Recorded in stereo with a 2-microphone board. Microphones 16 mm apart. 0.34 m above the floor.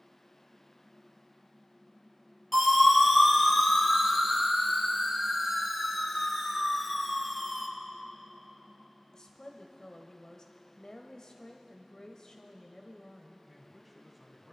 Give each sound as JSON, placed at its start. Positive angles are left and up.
{"t": 2.5, "sound": "a siren", "side_deg": -5, "distance_m": 5.0}
{"t": 9.1, "sound": "a woman speaking", "side_deg": 45, "distance_m": 1.2}
{"t": 13.5, "sound": "a man speaking", "side_deg": -10, "distance_m": 2.5}